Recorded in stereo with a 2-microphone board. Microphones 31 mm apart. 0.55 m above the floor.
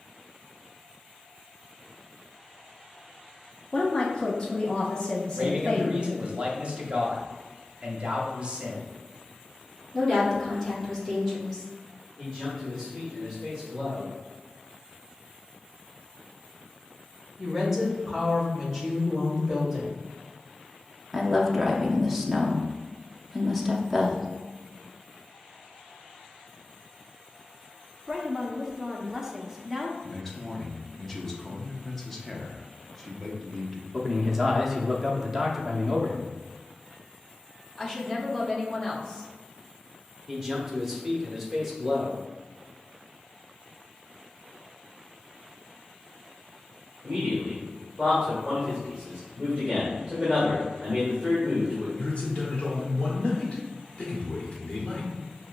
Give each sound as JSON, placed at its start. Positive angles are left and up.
{"t": 3.7, "sound": "a woman speaking", "side_deg": 25, "distance_m": 0.7}
{"t": 5.3, "sound": "a man speaking", "side_deg": -35, "distance_m": 0.8}
{"t": 9.9, "sound": "a woman speaking", "side_deg": 10, "distance_m": 1.9}
{"t": 12.2, "sound": "a man speaking", "side_deg": 5, "distance_m": 1.6}
{"t": 17.4, "sound": "a woman speaking", "side_deg": -10, "distance_m": 1.6}
{"t": 21.1, "sound": "a woman speaking", "side_deg": 0, "distance_m": 0.6}
{"t": 28.1, "sound": "a woman speaking", "side_deg": -10, "distance_m": 0.6}
{"t": 30.0, "sound": "a man speaking", "side_deg": 10, "distance_m": 0.8}
{"t": 33.9, "sound": "a man speaking", "side_deg": -5, "distance_m": 0.7}
{"t": 37.8, "sound": "a woman speaking", "side_deg": 20, "distance_m": 1.4}
{"t": 40.3, "sound": "a man speaking", "side_deg": -5, "distance_m": 0.9}
{"t": 47.0, "sound": "a man speaking", "side_deg": 0, "distance_m": 1.8}
{"t": 52.0, "sound": "a man speaking", "side_deg": 40, "distance_m": 1.2}